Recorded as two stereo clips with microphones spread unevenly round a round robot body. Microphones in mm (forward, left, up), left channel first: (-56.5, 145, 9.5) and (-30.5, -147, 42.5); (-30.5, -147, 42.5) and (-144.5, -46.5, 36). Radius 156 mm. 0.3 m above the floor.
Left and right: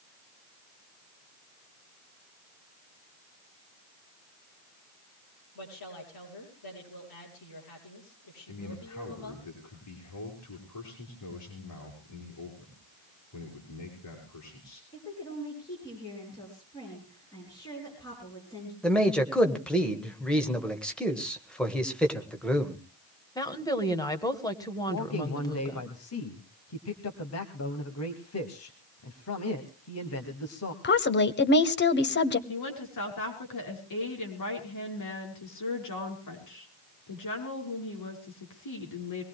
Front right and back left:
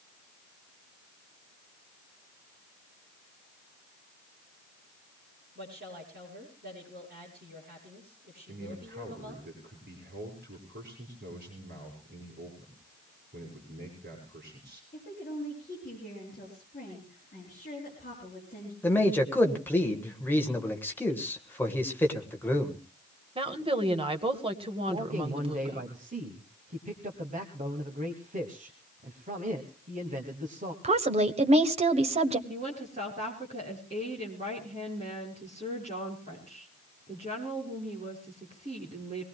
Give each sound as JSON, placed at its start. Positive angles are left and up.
{"t": 5.5, "sound": "a woman speaking", "azimuth_deg": 90, "distance_m": 7.5}
{"t": 8.5, "sound": "a man speaking", "azimuth_deg": 105, "distance_m": 5.5}
{"t": 14.9, "sound": "a woman speaking", "azimuth_deg": 20, "distance_m": 6.0}
{"t": 18.8, "sound": "a man speaking", "azimuth_deg": 25, "distance_m": 1.5}
{"t": 23.4, "sound": "a woman speaking", "azimuth_deg": 160, "distance_m": 1.7}
{"t": 24.9, "sound": "a man speaking", "azimuth_deg": 110, "distance_m": 1.7}
{"t": 30.8, "sound": "a woman speaking", "azimuth_deg": 120, "distance_m": 1.3}
{"t": 32.5, "sound": "a woman speaking", "azimuth_deg": 75, "distance_m": 5.0}